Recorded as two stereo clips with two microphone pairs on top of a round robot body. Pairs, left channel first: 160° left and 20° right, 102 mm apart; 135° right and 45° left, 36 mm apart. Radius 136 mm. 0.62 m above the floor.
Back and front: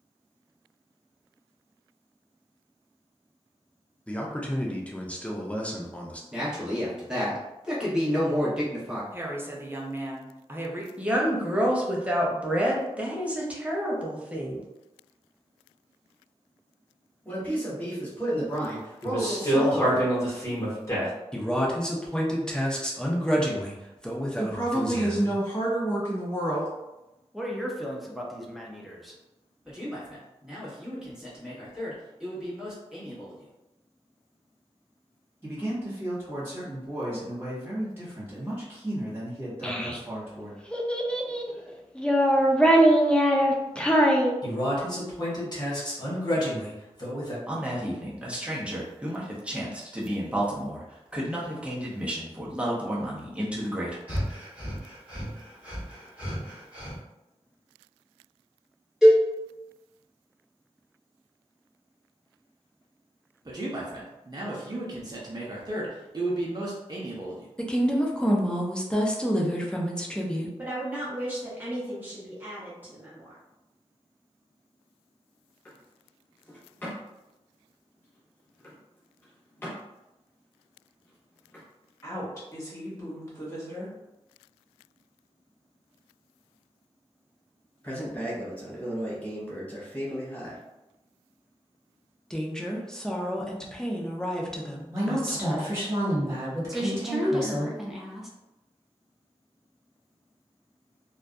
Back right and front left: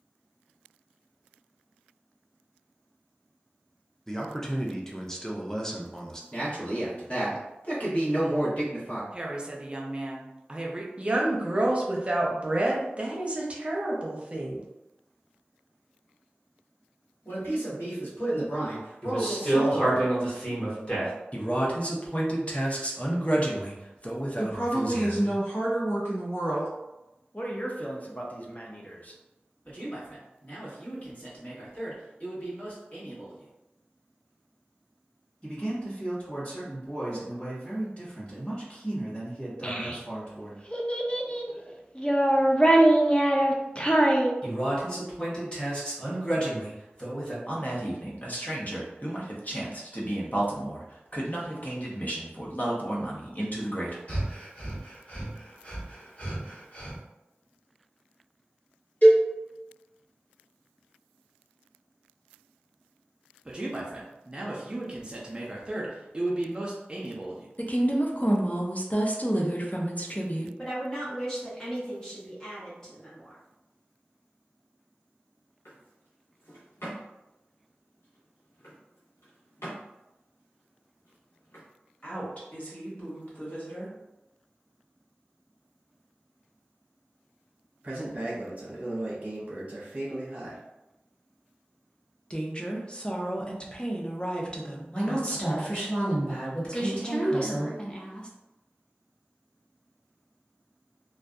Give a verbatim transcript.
The opportunity to instill a lesson on the Naturally, after that, there could be no more dignified. Harry, said the young man, I have re- Young girls without bread? That is a terrible thing. When a piece of beef is put in the brine, he was still harping on the theme of death. He wrought his appointed tasks ungrudgingly, though without there probably is no harder work in the world. What are your feelings about these man-eaters? But you, my friend, now if you would consent to make our third, it would be most amiable of you. He began to feel toward certain boys in a way very different and much keener than he had done thus far toward. You're running out of time. He wrought his appointed tasks ungrudgingly, though without... On that evening, a stranger who might have chanced to be in Baltimore could not have gained admission for love or money into the great... But you, my friend, now if you would consent to make our third, it would be most amiable of you. The kingdom of Cornwall was thus delivered from its tribute. But I would not wish that anything should be added to the memoir. Out, is he? Boomed the visitor. Present bag loads on Illinois game birds are fatally high. Danger, sorrow, and pain arrive to them. Why not start for Schlangenbad with so she turned to her and asked,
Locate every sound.
4.1 s a man speaking: 165° left, 0.6 m
6.3 s a man speaking: 110° right, 1.3 m
9.1 s a woman speaking: 45° left, 0.6 m
11.0 s a woman speaking: 65° left, 0.8 m
17.2 s a man speaking: 130° right, 1.3 m
19.0 s a man speaking: straight behind, 1.3 m
21.3 s a man speaking: 140° right, 0.7 m
24.4 s a woman speaking: 145° right, 1.9 m
27.3 s a man speaking: 125° right, 0.7 m
29.6 s a man speaking: 110° right, 1.5 m
35.4 s a man speaking: 90° right, 1.7 m
39.6 s a child speaking: 155° right, 0.6 m
44.4 s a man speaking: 170° left, 1.3 m
47.5 s a man speaking: 105° right, 0.8 m
54.1 s breathing: 100° right, 1.4 m
59.0 s a cowbell: 115° right, 1.7 m
63.5 s a man speaking: 5° left, 0.6 m
67.6 s a woman speaking: 140° right, 0.6 m
70.6 s a woman speaking: 90° right, 0.9 m
75.7 s a drawer: 125° right, 0.7 m
82.0 s a woman speaking: 165° right, 1.4 m
87.8 s a man speaking: 100° left, 0.8 m
92.3 s a woman speaking: 150° right, 0.6 m
94.9 s a woman speaking: 85° right, 1.6 m
96.7 s a woman speaking: 130° right, 0.6 m